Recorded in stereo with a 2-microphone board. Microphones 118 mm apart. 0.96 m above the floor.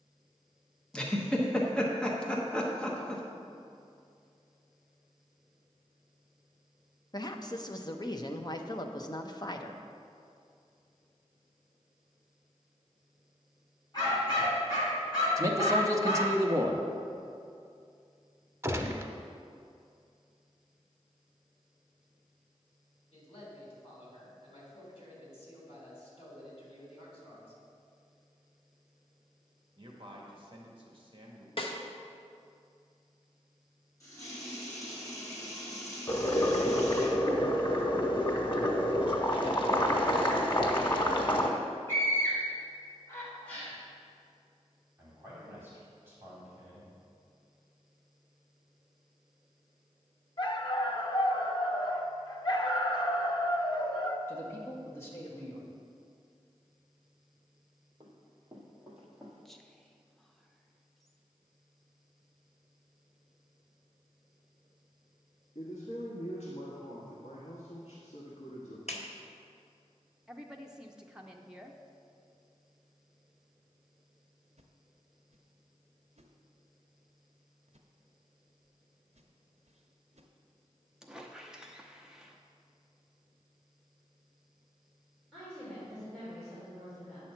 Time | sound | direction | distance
0.9 | a giggle | 5° left (ahead or behind) | 1.1 m
7.1 | a woman speaking | 35° left (ahead or behind) | 0.7 m
13.9 | a dog barking | 35° left (ahead or behind) | 3.5 m
15.4 | a man speaking | 25° right (ahead or behind) | 0.8 m
18.6 | a gunshot | 20° right (ahead or behind) | 0.7 m
23.1 | a man speaking | 55° left (ahead or behind) | 3.5 m
29.8 | a man speaking | 45° right (ahead or behind) | 1.5 m
31.6 | a snare drum | 50° left (ahead or behind) | 1.0 m
34.0 | a running tap | 30° left (ahead or behind) | 3.5 m
36.1 | boiling | 45° left (ahead or behind) | 1.2 m
41.9 | a scream | 20° left (ahead or behind) | 3.5 m
43.5 | a gasp | 10° left (ahead or behind) | 3 m
45.0 | a man speaking | 20° right (ahead or behind) | 3.5 m
50.4 | a dog barking | 40° left (ahead or behind) | 0.8 m
54.3 | a man speaking | 20° left (ahead or behind) | 1.8 m
58.0 | running footsteps | 35° right (ahead or behind) | 2 m
59.5 | whispering | centre (ahead or behind) | 0.7 m
65.5 | a man speaking | 65° left (ahead or behind) | 1.3 m
68.9 | a clap | 65° left (ahead or behind) | 1.2 m
70.3 | a woman speaking | 5° right (ahead or behind) | 0.5 m
74.6 | a whoosh | 70° right (ahead or behind) | 0.7 m
81.0 | a squeak | 5° right (ahead or behind) | 0.8 m
85.3 | a woman speaking | 5° left (ahead or behind) | 3.5 m